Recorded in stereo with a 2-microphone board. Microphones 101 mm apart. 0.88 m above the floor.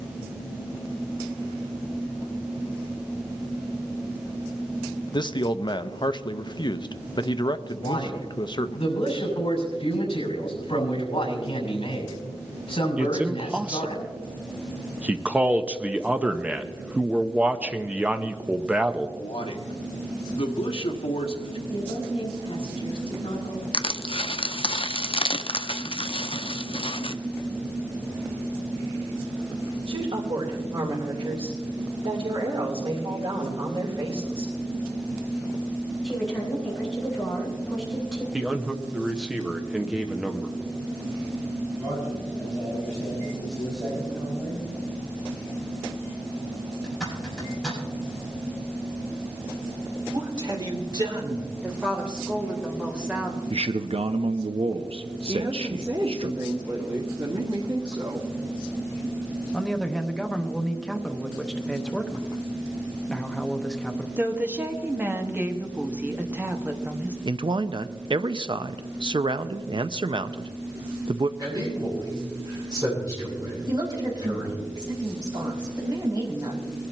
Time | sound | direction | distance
5.1 | a man speaking | 50° left (ahead or behind) | 0.6 m
7.8 | a man speaking | 60° left (ahead or behind) | 6.5 m
13.0 | a man speaking | 10° right (ahead or behind) | 0.7 m
19.2 | a man speaking | 65° left (ahead or behind) | 1.6 m
21.7 | a woman speaking | 65° left (ahead or behind) | 5 m
23.7 | crushing | 60° left (ahead or behind) | 0.6 m
29.9 | a woman speaking | 70° right (ahead or behind) | 3.5 m
36.0 | a woman speaking | 5° left (ahead or behind) | 8 m
38.3 | a man speaking | 5° right (ahead or behind) | 1.1 m
41.8 | a man speaking | centre (ahead or behind) | 6 m
46.8 | a zipper | 5° left (ahead or behind) | 6 m
50.1 | a man speaking | 45° right (ahead or behind) | 2.5 m
51.6 | a woman speaking | 10° right (ahead or behind) | 3 m
53.5 | a man speaking | 70° right (ahead or behind) | 0.7 m
55.3 | a woman speaking | 55° right (ahead or behind) | 1.9 m
59.5 | a man speaking | 5° left (ahead or behind) | 0.9 m
64.2 | a woman speaking | 20° right (ahead or behind) | 1.4 m
67.2 | a man speaking | 50° right (ahead or behind) | 0.5 m
71.4 | a man speaking | 40° right (ahead or behind) | 7 m
73.7 | a woman speaking | 45° right (ahead or behind) | 4 m